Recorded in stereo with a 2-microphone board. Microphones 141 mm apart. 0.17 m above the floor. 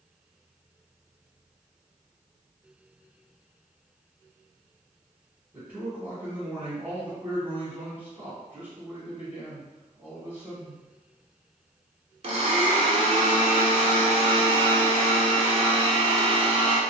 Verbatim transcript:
At two o'clock in the morning, all the queer goings on stopped just the way they began. All of a sudden,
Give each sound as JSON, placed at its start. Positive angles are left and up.
{"t": 5.5, "sound": "a man speaking", "side_deg": -15, "distance_m": 1.1}
{"t": 12.2, "sound": "a blender", "side_deg": -50, "distance_m": 0.6}